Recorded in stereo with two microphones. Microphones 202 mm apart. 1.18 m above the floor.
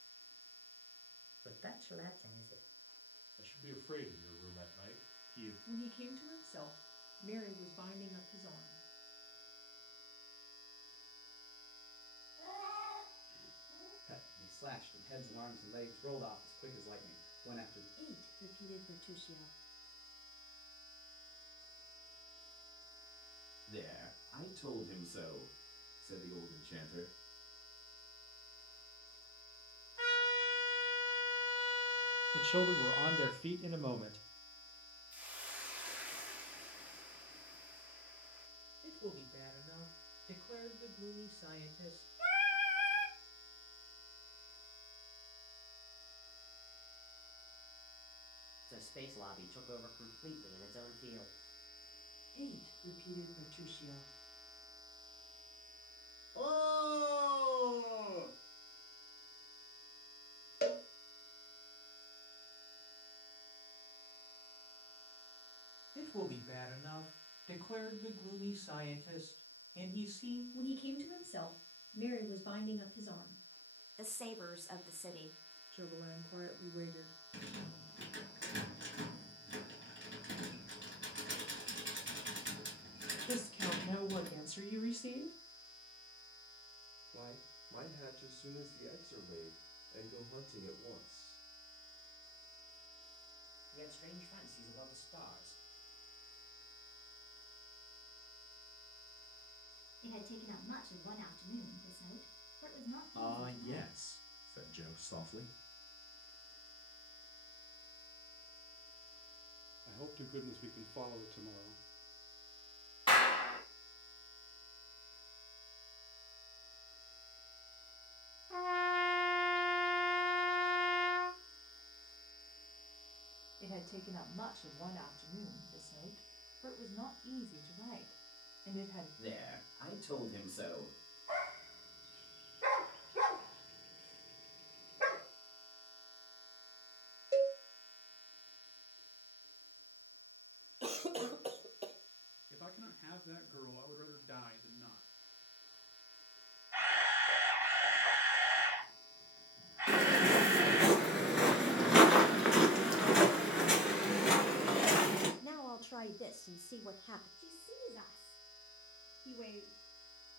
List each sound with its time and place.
1.4 s a man speaking: 75° right (ahead or behind), 0.9 m
3.4 s a man speaking: 30° left (ahead or behind), 1.2 m
5.7 s a woman speaking: 5° left (ahead or behind), 1.2 m
12.4 s a cat meowing: 30° left (ahead or behind), 1.9 m
14.1 s a man speaking: 60° right (ahead or behind), 1.0 m
18.0 s a woman speaking: 65° left (ahead or behind), 0.9 m
23.7 s a man speaking: 10° left (ahead or behind), 2.0 m
30.0 s a trumpet: 20° left (ahead or behind), 2 m
32.3 s a man speaking: 30° right (ahead or behind), 0.6 m
35.1 s a hiss: 5° right (ahead or behind), 0.7 m
38.8 s a man speaking: 60° right (ahead or behind), 0.9 m
42.2 s singing: 35° left (ahead or behind), 1.5 m
48.7 s a man speaking: centre (ahead or behind), 0.9 m
52.3 s a woman speaking: 75° left (ahead or behind), 2.0 m
56.4 s a shout: 70° left (ahead or behind), 0.8 m
60.6 s a cowbell: 50° left (ahead or behind), 0.8 m
66.0 s a man speaking: 15° left (ahead or behind), 2 m
70.5 s a woman speaking: 65° left (ahead or behind), 2 m
74.0 s a woman speaking: centre (ahead or behind), 1.1 m
75.7 s a woman speaking: 85° right, 0.7 m
77.3 s a rattle: 65° right (ahead or behind), 1.0 m
83.3 s a woman speaking: 25° left (ahead or behind), 1.3 m
87.1 s a man speaking: 55° right (ahead or behind), 0.9 m
93.7 s a man speaking: 35° left (ahead or behind), 1.6 m
100.0 s a woman speaking: 75° left (ahead or behind), 1.4 m
103.2 s a man speaking: 85° left, 0.8 m
109.9 s a man speaking: 35° right (ahead or behind), 0.6 m
113.1 s a clap: 25° left (ahead or behind), 1.7 m
118.5 s a trumpet: 5° left (ahead or behind), 0.8 m
123.6 s a woman speaking: 15° left (ahead or behind), 1.4 m
129.2 s a man speaking: 20° left (ahead or behind), 2 m
131.3 s a dog barking: 40° right (ahead or behind), 1.2 m
137.3 s a cowbell: 15° right (ahead or behind), 0.8 m
140.8 s a cough: 30° right (ahead or behind), 0.6 m
142.5 s a man speaking: 55° left (ahead or behind), 1.1 m
146.7 s a camera shutter: 10° right (ahead or behind), 0.9 m
149.9 s footsteps: centre (ahead or behind), 1.7 m; by 155.3 s 5° right (ahead or behind), 1.8 m
155.4 s a woman speaking: 20° left (ahead or behind), 0.6 m
157.4 s a woman speaking: 40° left (ahead or behind), 0.8 m